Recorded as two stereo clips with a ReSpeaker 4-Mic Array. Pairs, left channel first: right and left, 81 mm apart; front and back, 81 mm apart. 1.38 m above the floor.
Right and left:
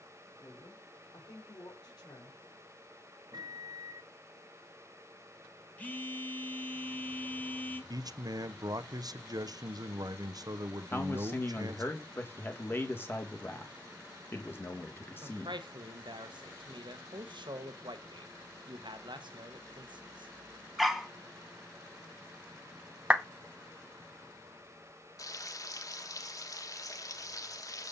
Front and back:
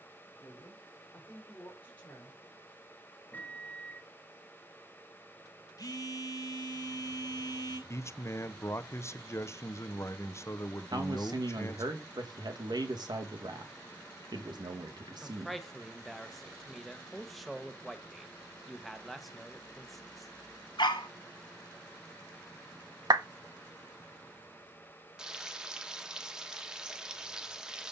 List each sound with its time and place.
0.4 s a woman speaking: 55° right, 4.5 m; by 2.4 s 80° right, 3.5 m
3.3 s a microwave: 70° left, 1.3 m
5.8 s a phone buzzing: 25° right, 1.7 m
7.9 s a man speaking: 55° left, 0.7 m
10.9 s a man speaking: 150° right, 2 m
15.2 s a man speaking: 90° left, 1.3 m
20.8 s a dog barking: straight ahead, 2 m
23.1 s a clap: 165° left, 0.8 m
25.2 s frying: 100° right, 1.1 m